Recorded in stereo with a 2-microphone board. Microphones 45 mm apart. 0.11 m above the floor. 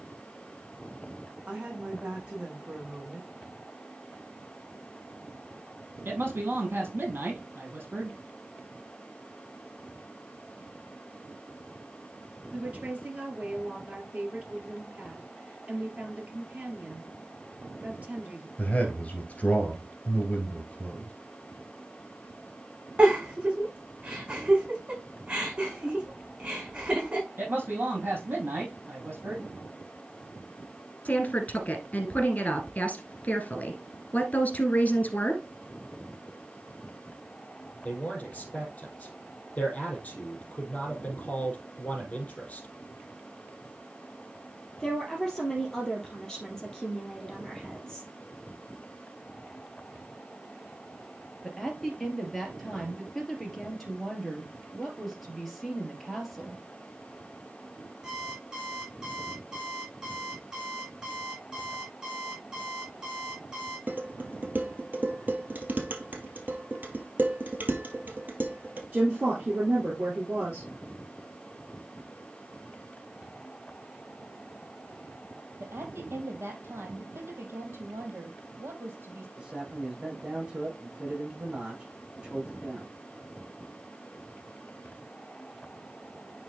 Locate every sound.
1.5 s a woman speaking: 25° right (ahead or behind), 6 m
6.0 s a man speaking: 55° right (ahead or behind), 4.5 m
12.5 s a woman speaking: 35° right (ahead or behind), 2.5 m
18.6 s a man speaking: 30° left (ahead or behind), 1.9 m
23.0 s a giggle: 25° right (ahead or behind), 6.5 m
27.4 s a man speaking: 55° right (ahead or behind), 4 m
31.1 s a woman speaking: 35° left (ahead or behind), 1.8 m
37.9 s a man speaking: 30° left (ahead or behind), 4 m
44.8 s a woman speaking: 10° left (ahead or behind), 2.5 m
51.4 s a woman speaking: centre (ahead or behind), 2.5 m
58.0 s an alarm clock: 15° right (ahead or behind), 3.5 m
63.9 s dishes clattering: 45° right (ahead or behind), 1.9 m
68.9 s a woman speaking: 30° right (ahead or behind), 2.5 m
75.6 s a woman speaking: 70° right (ahead or behind), 3 m
79.4 s a man speaking: 25° right (ahead or behind), 5.5 m